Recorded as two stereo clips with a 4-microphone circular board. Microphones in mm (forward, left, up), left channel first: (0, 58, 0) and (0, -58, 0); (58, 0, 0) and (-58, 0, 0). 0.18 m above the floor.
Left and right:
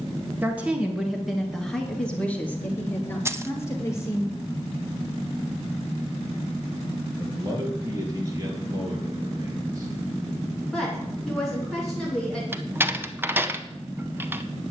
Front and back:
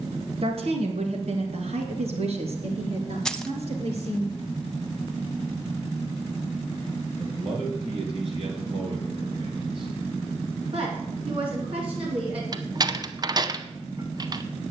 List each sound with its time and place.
0.4 s a woman speaking: 165° right, 1.9 m; by 4.2 s 150° left, 3 m
3.2 s keys jangling: 75° right, 0.7 m
7.2 s a man speaking: 150° right, 3.5 m
10.7 s a woman speaking: 175° left, 2.5 m
12.5 s a door slam: 150° right, 0.8 m